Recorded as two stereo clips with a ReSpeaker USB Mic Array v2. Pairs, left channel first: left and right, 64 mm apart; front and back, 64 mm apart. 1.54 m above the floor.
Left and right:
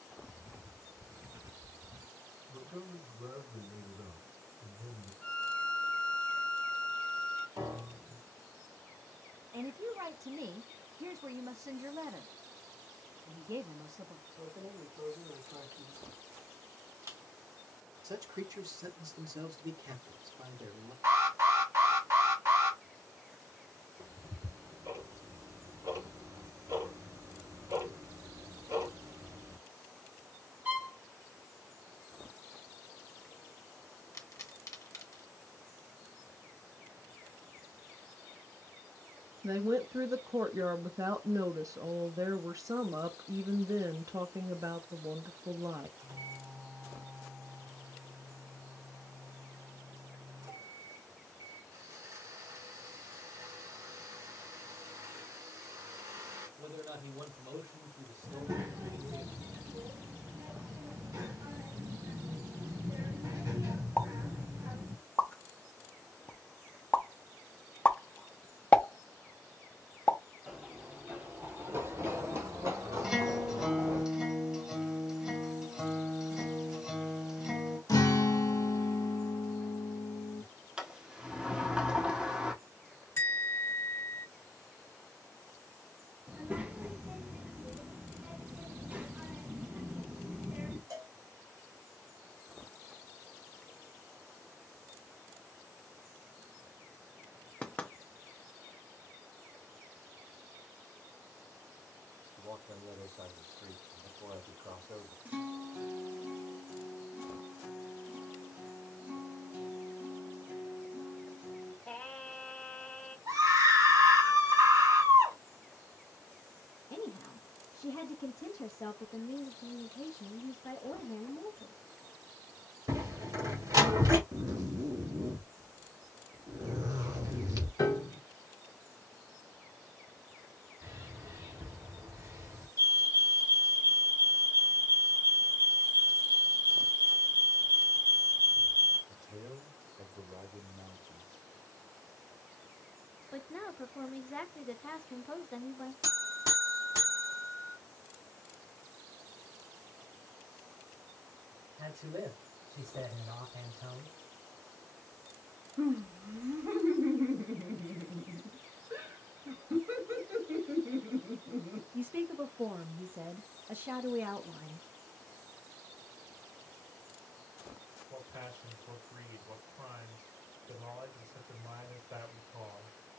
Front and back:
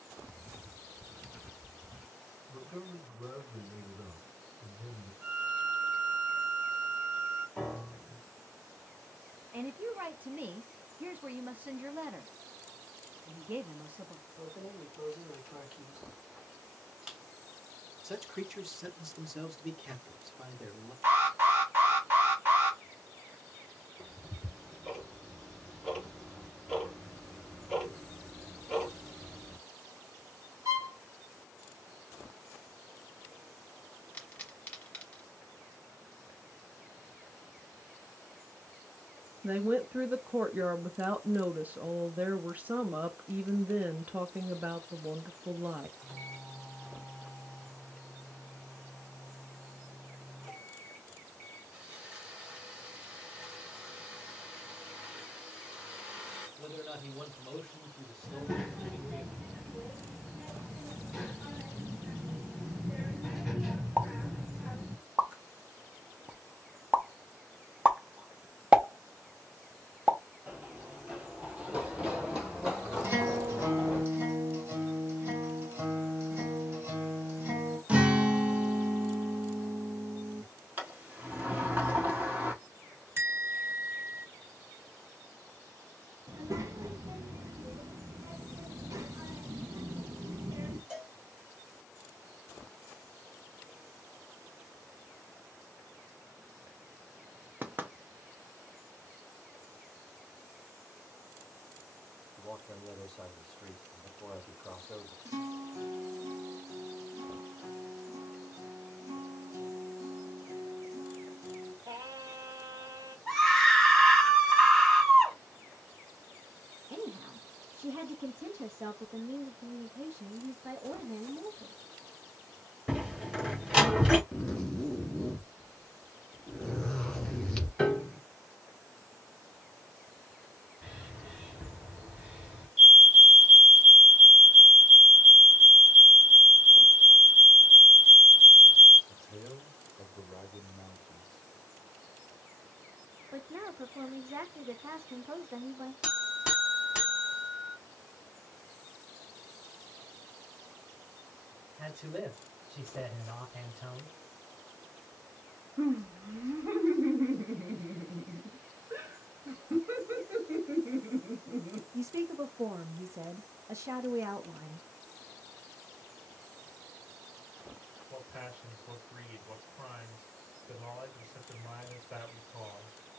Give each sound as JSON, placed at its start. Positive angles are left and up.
{"t": 0.3, "sound": "writing", "azimuth_deg": -90, "distance_m": 4.5}
{"t": 2.5, "sound": "a man speaking", "azimuth_deg": -115, "distance_m": 3.0}
{"t": 5.2, "sound": "a violin", "azimuth_deg": 130, "distance_m": 0.9}
{"t": 7.6, "sound": "a piano", "azimuth_deg": -95, "distance_m": 2.5}
{"t": 9.5, "sound": "a woman speaking", "azimuth_deg": -120, "distance_m": 0.8}
{"t": 14.4, "sound": "keys jangling", "azimuth_deg": -100, "distance_m": 1.8}
{"t": 18.0, "sound": "a man speaking", "azimuth_deg": -95, "distance_m": 1.1}
{"t": 21.0, "sound": "an alarm", "azimuth_deg": -125, "distance_m": 1.3}
{"t": 24.0, "sound": "ticking", "azimuth_deg": -85, "distance_m": 3.0}
{"t": 30.6, "sound": "a violin", "azimuth_deg": -150, "distance_m": 1.4}
{"t": 34.1, "sound": "a pop", "azimuth_deg": 65, "distance_m": 1.3}
{"t": 39.4, "sound": "a woman speaking", "azimuth_deg": -115, "distance_m": 0.5}
{"t": 46.0, "sound": "a microwave", "azimuth_deg": -85, "distance_m": 3.5}
{"t": 51.7, "sound": "sawing", "azimuth_deg": -105, "distance_m": 2.5}
{"t": 56.6, "sound": "a man speaking", "azimuth_deg": -85, "distance_m": 3.5}
{"t": 58.2, "sound": "a child speaking", "azimuth_deg": -95, "distance_m": 1.6}
{"t": 64.0, "sound": "a pop", "azimuth_deg": 135, "distance_m": 0.6}
{"t": 70.5, "sound": "running footsteps", "azimuth_deg": -160, "distance_m": 1.6}
{"t": 73.0, "sound": "a guitar", "azimuth_deg": -160, "distance_m": 1.6}
{"t": 77.9, "sound": "a guitar", "azimuth_deg": 110, "distance_m": 0.9}
{"t": 80.8, "sound": "a sliding door", "azimuth_deg": -150, "distance_m": 1.2}
{"t": 83.2, "sound": "a bell", "azimuth_deg": 130, "distance_m": 1.7}
{"t": 86.3, "sound": "a child speaking", "azimuth_deg": -155, "distance_m": 0.9}
{"t": 90.9, "sound": "a cowbell", "azimuth_deg": -100, "distance_m": 1.7}
{"t": 97.6, "sound": "knocking", "azimuth_deg": 150, "distance_m": 0.6}
{"t": 102.4, "sound": "a man speaking", "azimuth_deg": -80, "distance_m": 3.5}
{"t": 105.2, "sound": "a guitar", "azimuth_deg": -150, "distance_m": 1.3}
{"t": 111.8, "sound": "singing", "azimuth_deg": 160, "distance_m": 0.7}
{"t": 113.3, "sound": "a scream", "azimuth_deg": -90, "distance_m": 3.5}
{"t": 116.9, "sound": "a woman speaking", "azimuth_deg": 125, "distance_m": 0.8}
{"t": 122.9, "sound": "a door slam", "azimuth_deg": -100, "distance_m": 3.5}
{"t": 124.3, "sound": "a zipper", "azimuth_deg": -80, "distance_m": 2.0}
{"t": 127.8, "sound": "a piano", "azimuth_deg": 75, "distance_m": 0.7}
{"t": 130.8, "sound": "a bird", "azimuth_deg": -110, "distance_m": 2.5}
{"t": 132.8, "sound": "a fire alarm", "azimuth_deg": -95, "distance_m": 2.0}
{"t": 139.1, "sound": "a man speaking", "azimuth_deg": -80, "distance_m": 1.1}
{"t": 143.3, "sound": "a woman speaking", "azimuth_deg": 160, "distance_m": 0.6}
{"t": 146.0, "sound": "a buzzer", "azimuth_deg": -100, "distance_m": 1.9}
{"t": 151.8, "sound": "a man speaking", "azimuth_deg": -100, "distance_m": 3.5}
{"t": 155.8, "sound": "laughter", "azimuth_deg": -130, "distance_m": 1.6}
{"t": 161.9, "sound": "a woman speaking", "azimuth_deg": -145, "distance_m": 0.8}
{"t": 168.1, "sound": "a man speaking", "azimuth_deg": -110, "distance_m": 2.5}